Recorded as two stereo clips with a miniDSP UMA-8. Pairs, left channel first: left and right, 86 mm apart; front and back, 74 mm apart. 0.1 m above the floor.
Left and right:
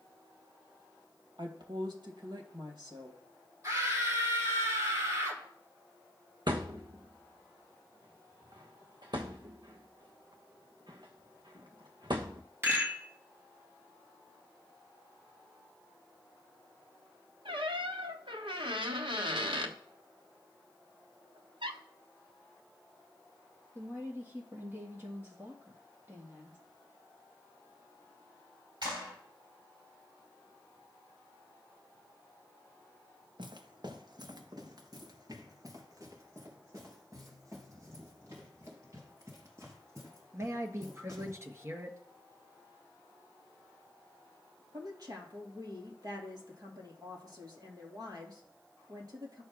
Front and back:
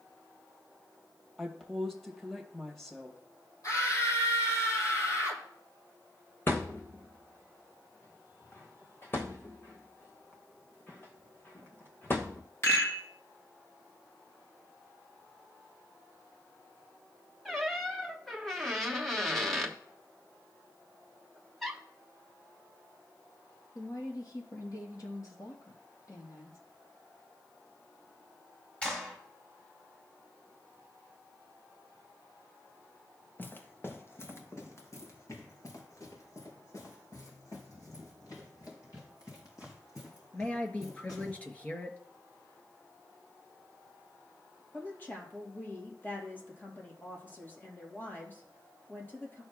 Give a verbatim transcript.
I paused to collect myself. Then why did he keep her in Davy Jones's locker? Dan asked. May I be privileged to hear it? From the chapel, we, that is, the company officers and their wives, went to the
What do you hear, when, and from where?
1.4 s a woman speaking: 85° right, 2.5 m
3.6 s a scream: 40° right, 3.5 m
6.5 s a thud: 60° right, 1.2 m
12.6 s a rattle: 40° right, 2.5 m
17.4 s a squeak: 90° right, 1.3 m
23.8 s a woman speaking: 30° right, 3 m
28.8 s a clap: 70° right, 4.5 m
33.4 s footsteps: 65° right, 1.5 m; by 41.3 s 35° right, 7 m
40.3 s a man speaking: 60° right, 1.4 m
44.7 s a woman speaking: 60° right, 2.5 m